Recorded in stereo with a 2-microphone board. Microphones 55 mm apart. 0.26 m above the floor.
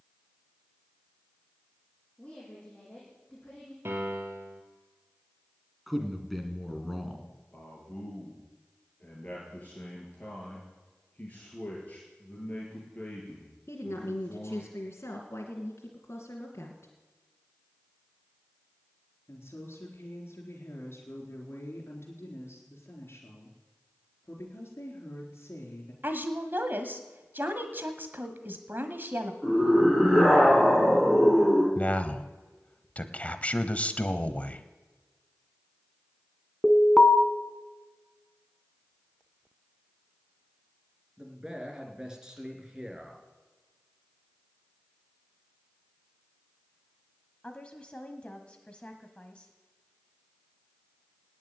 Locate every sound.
2.2 s a woman speaking: 20° left (ahead or behind), 8.5 m
3.9 s a piano: 50° right (ahead or behind), 2.5 m
5.9 s a man speaking: centre (ahead or behind), 2.5 m
7.5 s a man speaking: 25° left (ahead or behind), 5.5 m
13.7 s a woman speaking: 55° left (ahead or behind), 2.5 m
19.3 s a woman speaking: 45° left (ahead or behind), 4 m
26.0 s a woman speaking: 40° right (ahead or behind), 1.6 m
29.4 s a scream: centre (ahead or behind), 8.5 m
31.8 s a man speaking: 25° left (ahead or behind), 1.0 m
36.6 s an alarm: 5° left (ahead or behind), 1.4 m
41.2 s a man speaking: 15° right (ahead or behind), 3.5 m
47.4 s a woman speaking: 20° left (ahead or behind), 1.5 m